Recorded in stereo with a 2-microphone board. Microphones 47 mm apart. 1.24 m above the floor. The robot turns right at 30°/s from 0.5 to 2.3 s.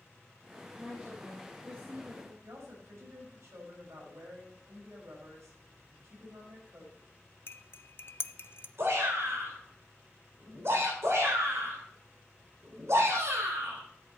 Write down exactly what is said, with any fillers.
Chrissy also fidgeted the children about wearing India rubbers and keeping on their coat.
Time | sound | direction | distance
0.8 | a woman speaking | 145° right | 2.5 m
2.4 | a woman speaking | 75° right (ahead or behind) | 5.5 m
7.5 | cutlery clinking | 50° left (ahead or behind) | 0.5 m
8.8 | a shout | 60° right (ahead or behind) | 4.5 m
11.0 | a shout | 70° right (ahead or behind) | 5.5 m